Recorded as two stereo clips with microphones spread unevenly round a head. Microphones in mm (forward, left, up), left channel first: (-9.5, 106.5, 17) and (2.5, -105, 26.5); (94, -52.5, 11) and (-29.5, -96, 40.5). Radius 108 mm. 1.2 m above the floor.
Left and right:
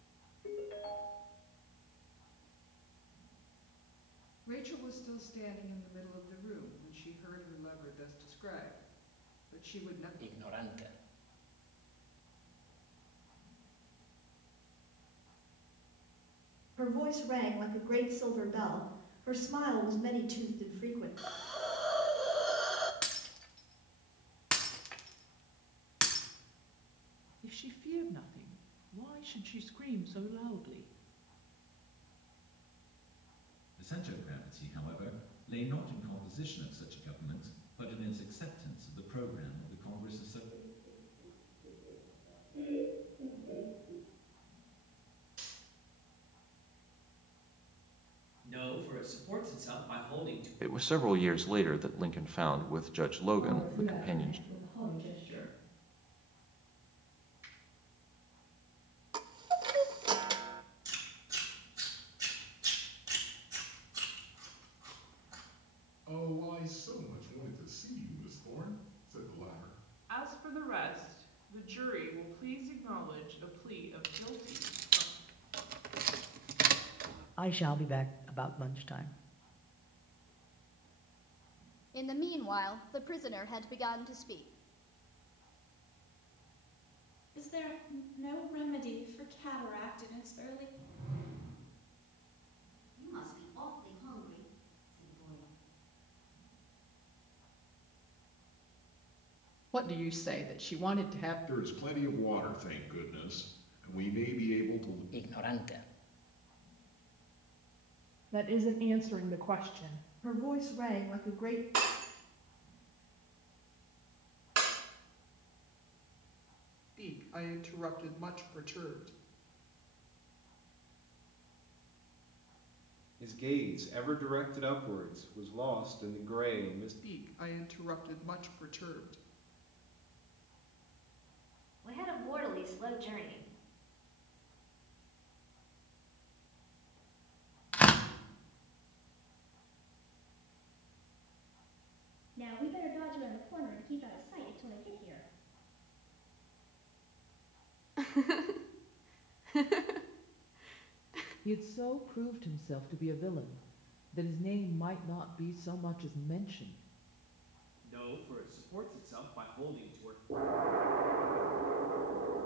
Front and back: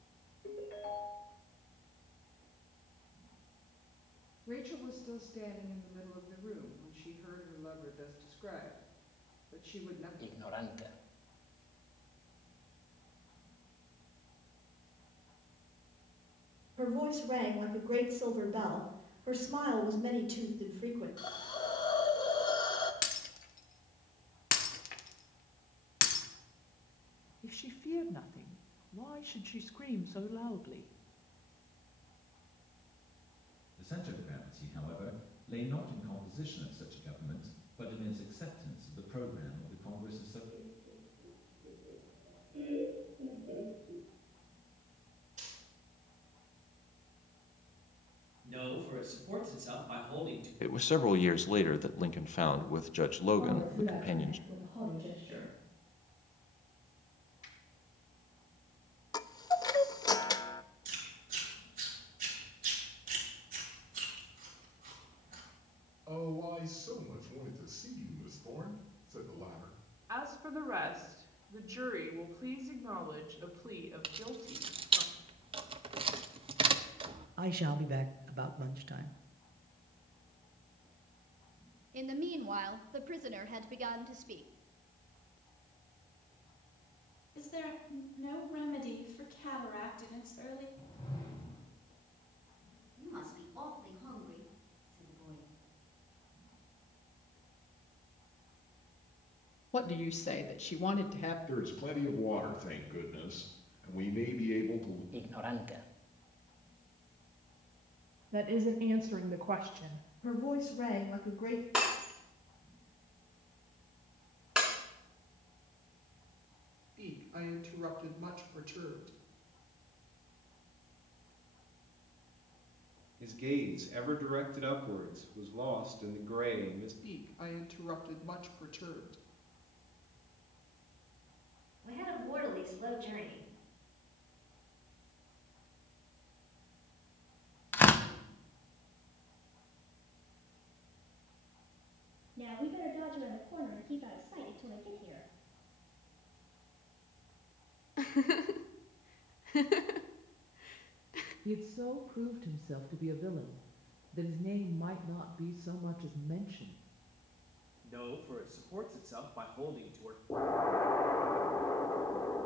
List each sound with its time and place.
0.4 s a ringtone: 60° left, 2.5 m
4.5 s a woman speaking: 100° left, 1.7 m
10.2 s a man speaking: 35° right, 1.8 m
16.8 s a woman speaking: 115° right, 4.5 m
21.2 s a hiss: straight ahead, 0.8 m
23.0 s breaking glass: 5° left, 1.0 m
27.4 s a woman speaking: 50° right, 1.1 m
33.8 s a man speaking: 95° left, 3 m
40.5 s laughter: 130° right, 3 m
45.4 s a dropped coin: 140° right, 7 m
48.4 s a man speaking: 135° right, 7 m
50.6 s a man speaking: straight ahead, 0.7 m
53.4 s a woman speaking: 95° right, 7 m
57.4 s a finger snap: 5° right, 4.5 m
59.1 s a chime: 20° right, 0.5 m
60.9 s chewing: 160° right, 3.5 m
66.1 s a man speaking: 95° right, 5.5 m
70.1 s a woman speaking: 90° right, 3 m
74.0 s keys jangling: 130° right, 0.6 m
77.4 s a man speaking: 175° left, 0.7 m
81.9 s a woman speaking: 165° left, 0.7 m
87.3 s a woman speaking: 50° left, 3 m
90.8 s a whoosh: 40° right, 6.5 m
93.0 s a woman speaking: 85° right, 8 m
99.7 s a woman speaking: 5° left, 1.3 m
101.5 s a man speaking: 65° left, 2.5 m
105.1 s a man speaking: 110° left, 0.8 m
108.3 s a woman speaking: 150° right, 0.8 m
110.2 s a woman speaking: 5° left, 1.8 m
111.7 s breaking glass: 80° right, 5 m
117.0 s a woman speaking: 175° right, 3 m
123.2 s a man speaking: 150° right, 2.5 m
127.0 s a woman speaking: 70° left, 1.3 m
131.8 s a woman speaking: 145° right, 5.5 m
137.7 s tearing paper: 25° left, 0.6 m
142.4 s a woman speaking: 120° right, 2 m
148.0 s a giggle: straight ahead, 0.7 m
151.4 s a woman speaking: 150° left, 0.5 m
157.8 s a man speaking: 90° right, 1.5 m
160.3 s an explosion: 55° right, 1.2 m